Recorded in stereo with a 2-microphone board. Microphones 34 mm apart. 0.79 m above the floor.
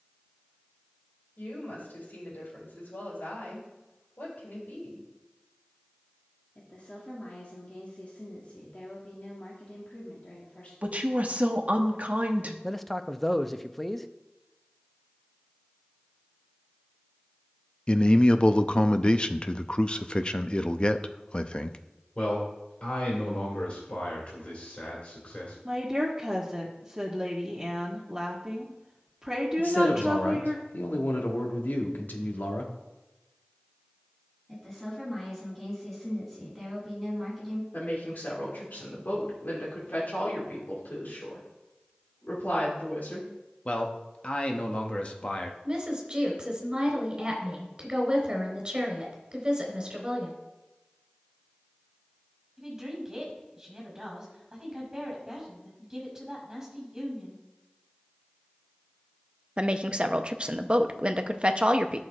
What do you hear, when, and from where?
1.4 s a woman speaking: 75° left (ahead or behind), 4.5 m
6.5 s a woman speaking: 40° left (ahead or behind), 2.0 m
10.8 s a woman speaking: 50° right (ahead or behind), 1.1 m
12.6 s a man speaking: 5° left (ahead or behind), 0.5 m
17.9 s a man speaking: 30° left (ahead or behind), 0.5 m
22.1 s a man speaking: 45° left (ahead or behind), 2.5 m
25.6 s a woman speaking: 20° right (ahead or behind), 1.3 m
29.6 s a man speaking: 65° left (ahead or behind), 1.5 m
34.5 s a woman speaking: 10° left (ahead or behind), 5.5 m
37.7 s a woman speaking: 65° left (ahead or behind), 2.5 m
43.6 s a man speaking: 35° left (ahead or behind), 1.2 m
45.6 s a woman speaking: 25° right (ahead or behind), 3.5 m
52.6 s a woman speaking: 10° right (ahead or behind), 6 m
59.6 s a woman speaking: 35° right (ahead or behind), 0.7 m